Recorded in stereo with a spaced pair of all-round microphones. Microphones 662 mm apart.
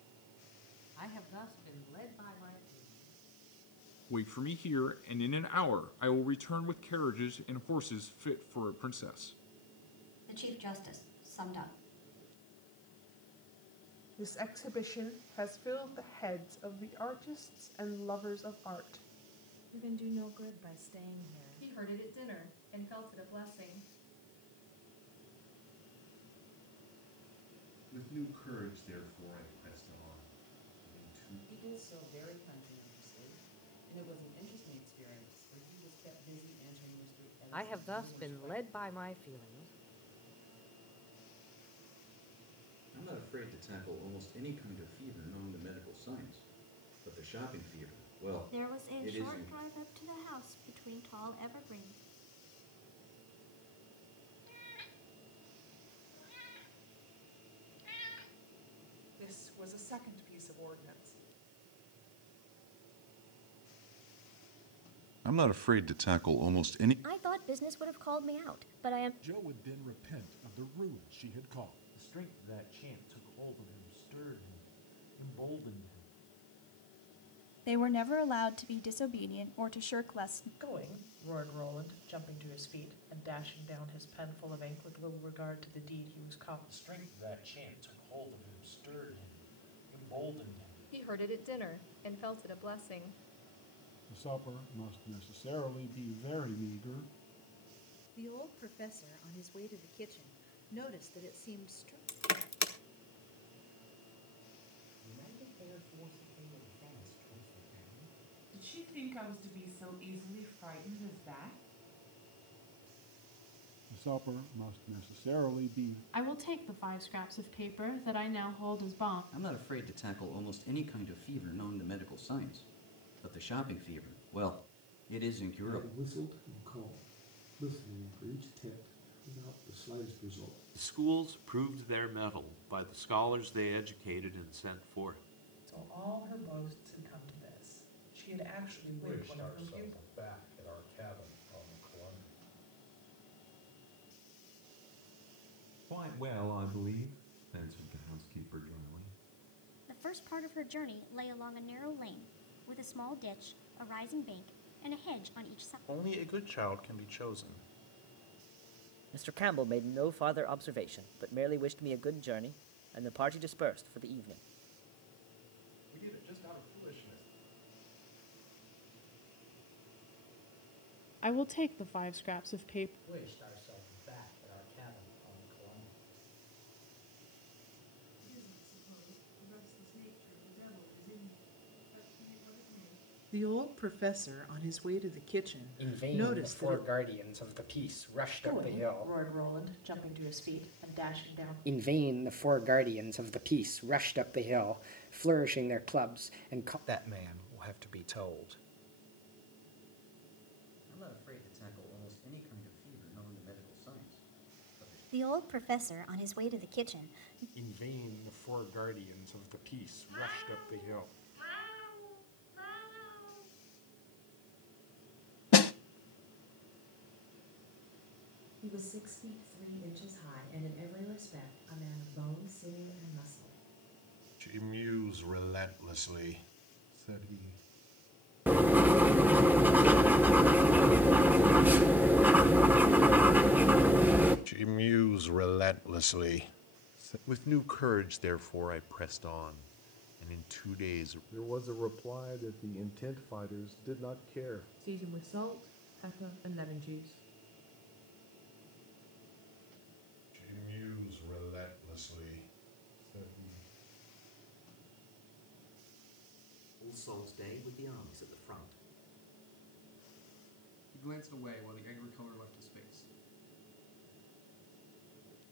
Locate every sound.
1.0 s a man speaking: 30° left (ahead or behind), 2.5 m; by 3.2 s 50° left (ahead or behind), 4 m
4.1 s a man speaking: 30° left (ahead or behind), 0.6 m
10.3 s a woman speaking: 40° left (ahead or behind), 5 m
14.2 s a woman speaking: 5° left (ahead or behind), 1.6 m
19.7 s a woman speaking: 70° right (ahead or behind), 1.8 m
21.6 s a woman speaking: 40° left (ahead or behind), 7 m
27.9 s a man speaking: 15° left (ahead or behind), 8.5 m
31.5 s a woman speaking: 80° left, 9.5 m
37.5 s a man speaking: centre (ahead or behind), 0.8 m
42.9 s a man speaking: 15° right (ahead or behind), 6 m
48.5 s a woman speaking: 30° right (ahead or behind), 2 m
54.5 s a cat meowing: 25° left (ahead or behind), 1.7 m
59.2 s a woman speaking: 75° right (ahead or behind), 3 m
65.2 s a man speaking: 40° right (ahead or behind), 0.5 m
67.0 s a woman speaking: 55° right (ahead or behind), 0.8 m
69.2 s a man speaking: 40° right (ahead or behind), 0.9 m
72.0 s a man speaking: 40° left (ahead or behind), 1.7 m
77.7 s a woman speaking: 45° left (ahead or behind), 0.7 m
80.6 s a woman speaking: 50° left (ahead or behind), 3 m
86.7 s a man speaking: 50° left (ahead or behind), 9.5 m
90.9 s a woman speaking: 60° left (ahead or behind), 1.2 m
94.1 s a man speaking: 10° left (ahead or behind), 1.7 m
98.2 s a woman speaking: 15° left (ahead or behind), 1.7 m
102.1 s crushing: 25° left (ahead or behind), 1.4 m
105.0 s a man speaking: 10° right (ahead or behind), 8.5 m
108.5 s a woman speaking: centre (ahead or behind), 9.5 m
113.9 s a man speaking: 45° right (ahead or behind), 0.7 m
116.1 s a woman speaking: 30° left (ahead or behind), 2 m
119.3 s a man speaking: 40° left (ahead or behind), 2.5 m
125.6 s a man speaking: 10° right (ahead or behind), 4.5 m
130.8 s a man speaking: 30° right (ahead or behind), 1.2 m
135.7 s a woman speaking: 85° right, 7.5 m
139.0 s a man speaking: 85° left, 10 m
145.9 s a man speaking: 80° right, 2 m
149.9 s a woman speaking: 30° left (ahead or behind), 1.0 m
155.9 s a man speaking: 70° left (ahead or behind), 1.4 m
159.1 s a man speaking: 70° right (ahead or behind), 0.5 m
165.9 s a man speaking: 50° left (ahead or behind), 6.5 m
171.2 s a woman speaking: 15° left (ahead or behind), 0.6 m
173.1 s a man speaking: 85° left, 6 m
178.2 s a woman speaking: 30° left (ahead or behind), 7.5 m
183.3 s a woman speaking: 20° right (ahead or behind), 1.4 m
185.8 s a man speaking: 70° left (ahead or behind), 2.5 m
188.4 s a woman speaking: 40° right (ahead or behind), 3 m
191.7 s a man speaking: 15° right (ahead or behind), 0.9 m
196.9 s a man speaking: 65° right (ahead or behind), 0.9 m
200.9 s a man speaking: 5° left (ahead or behind), 6.5 m
205.1 s a woman speaking: 50° right (ahead or behind), 0.9 m
207.6 s a man speaking: 30° left (ahead or behind), 1.2 m
210.1 s a cat meowing: 20° left (ahead or behind), 4.5 m
215.5 s a snare drum: 40° left (ahead or behind), 0.6 m
218.6 s a woman speaking: 15° right (ahead or behind), 7 m
224.4 s a man speaking: 40° right (ahead or behind), 1.5 m
228.5 s writing: 5° right (ahead or behind), 1.2 m
234.5 s a man speaking: 65° left (ahead or behind), 0.5 m
237.3 s a man speaking: 90° left, 0.7 m
241.3 s a man speaking: centre (ahead or behind), 1.2 m
244.8 s a woman speaking: 20° right (ahead or behind), 1.2 m
250.3 s a man speaking: 60° right (ahead or behind), 7 m
256.8 s a man speaking: 35° left (ahead or behind), 5 m
260.9 s a man speaking: 30° left (ahead or behind), 3 m